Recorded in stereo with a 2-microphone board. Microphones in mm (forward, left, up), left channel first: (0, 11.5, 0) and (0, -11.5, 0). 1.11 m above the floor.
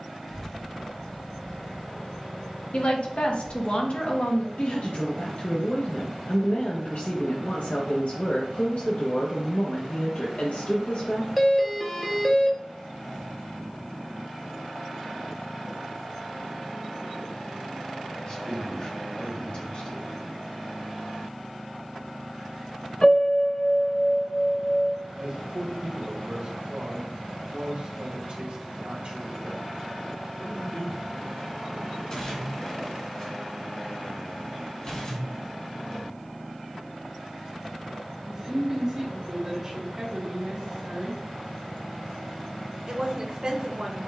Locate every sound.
0.3 s a child speaking: 10° left (ahead or behind), 0.5 m; by 3.7 s 80° left, 3.5 m
2.7 s a woman speaking: 55° left (ahead or behind), 0.8 m
4.6 s a woman speaking: 80° left, 0.7 m
11.4 s a doorbell: 5° left (ahead or behind), 0.6 m
18.2 s a man speaking: 50° left (ahead or behind), 2.5 m
23.0 s a piano: 55° left (ahead or behind), 1.7 m
25.1 s a man speaking: 80° right, 1.0 m
30.4 s a man speaking: 55° left (ahead or behind), 2 m
32.1 s a splash: 35° left (ahead or behind), 1.3 m
38.2 s a woman speaking: 30° right (ahead or behind), 1.7 m
42.9 s a woman speaking: 40° right (ahead or behind), 0.8 m